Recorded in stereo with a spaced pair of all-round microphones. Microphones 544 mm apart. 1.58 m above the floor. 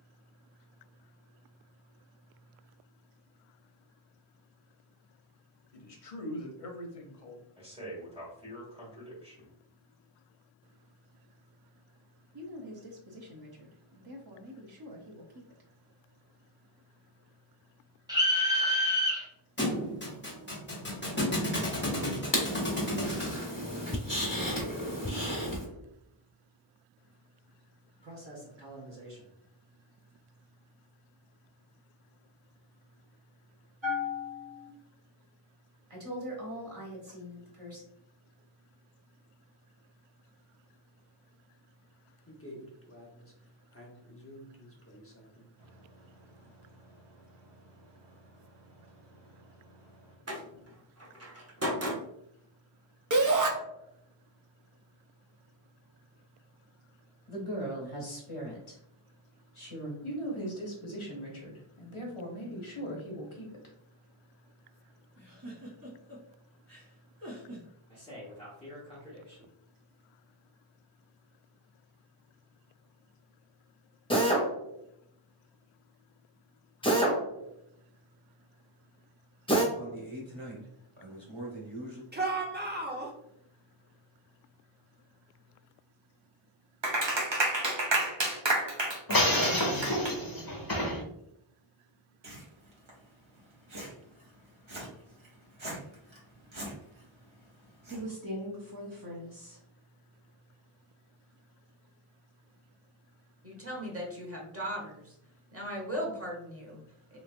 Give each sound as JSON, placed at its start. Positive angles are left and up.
{"t": 5.7, "sound": "a man speaking", "side_deg": 85, "distance_m": 0.8}
{"t": 7.6, "sound": "a man speaking", "side_deg": -10, "distance_m": 1.9}
{"t": 12.3, "sound": "a woman speaking", "side_deg": -45, "distance_m": 0.6}
{"t": 18.1, "sound": "a scream", "side_deg": -5, "distance_m": 1.0}
{"t": 19.6, "sound": "a thud", "side_deg": 20, "distance_m": 1.1}
{"t": 22.3, "sound": "writing", "side_deg": 35, "distance_m": 1.3}
{"t": 28.0, "sound": "a man speaking", "side_deg": -50, "distance_m": 1.0}
{"t": 33.8, "sound": "a bell", "side_deg": -60, "distance_m": 1.9}
{"t": 35.9, "sound": "a woman speaking", "side_deg": -70, "distance_m": 1.5}
{"t": 42.3, "sound": "a man speaking", "side_deg": 25, "distance_m": 0.8}
{"t": 45.6, "sound": "a microwave", "side_deg": -50, "distance_m": 0.9}
{"t": 50.3, "sound": "a door slam", "side_deg": -30, "distance_m": 0.7}
{"t": 53.1, "sound": "a shout", "side_deg": -35, "distance_m": 0.6}
{"t": 57.3, "sound": "a woman speaking", "side_deg": 65, "distance_m": 1.2}
{"t": 60.0, "sound": "a woman speaking", "side_deg": 60, "distance_m": 1.0}
{"t": 65.2, "sound": "a giggle", "side_deg": -40, "distance_m": 1.2}
{"t": 67.9, "sound": "a man speaking", "side_deg": 10, "distance_m": 1.0}
{"t": 74.1, "sound": "a drill", "side_deg": 10, "distance_m": 0.8}
{"t": 79.8, "sound": "a man speaking", "side_deg": -55, "distance_m": 1.3}
{"t": 82.1, "sound": "a shout", "side_deg": -20, "distance_m": 0.7}
{"t": 86.8, "sound": "a clap", "side_deg": -50, "distance_m": 0.8}
{"t": 89.1, "sound": "breaking glass", "side_deg": 40, "distance_m": 0.8}
{"t": 92.2, "sound": "a whoosh", "side_deg": -60, "distance_m": 1.1}
{"t": 97.9, "sound": "a woman speaking", "side_deg": -40, "distance_m": 0.6}
{"t": 103.4, "sound": "a woman speaking", "side_deg": -25, "distance_m": 1.0}